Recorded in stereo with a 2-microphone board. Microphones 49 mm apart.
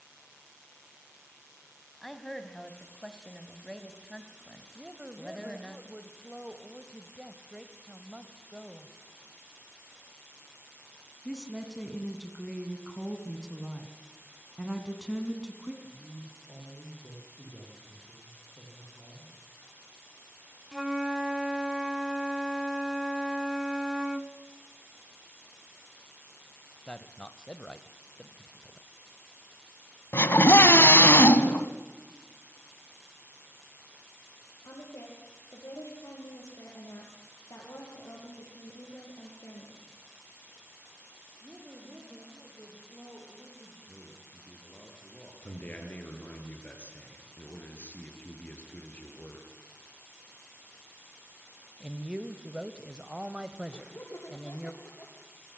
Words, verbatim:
I heard how it's a question of the greatest consequence. River, whether river, or not would flow or to death, Draketown must go. This letter in a degree recalled me to life, and I determined to quit. That is not said right. Someday I may remind you of that thing, in order to see if you'll be as good as your word. In you, he wrote, is all my pleasure, and in your...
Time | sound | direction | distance
2.0 | a woman speaking | 5° left (ahead or behind) | 2 m
4.8 | a woman speaking | 20° right (ahead or behind) | 1.6 m
11.2 | a woman speaking | 5° right (ahead or behind) | 2.5 m
15.8 | a man speaking | 65° right (ahead or behind) | 8 m
20.7 | a flute | 10° right (ahead or behind) | 1.1 m
26.9 | a man speaking | 20° left (ahead or behind) | 1.0 m
30.1 | a scream | 55° left (ahead or behind) | 1.9 m
34.6 | a woman speaking | 75° left (ahead or behind) | 8 m
41.4 | a woman speaking | 60° right (ahead or behind) | 6.5 m
43.9 | a man speaking | 15° right (ahead or behind) | 5 m
45.4 | a man speaking | 30° left (ahead or behind) | 5 m
51.8 | a man speaking | 15° right (ahead or behind) | 1.2 m
53.7 | laughter | 55° left (ahead or behind) | 8.5 m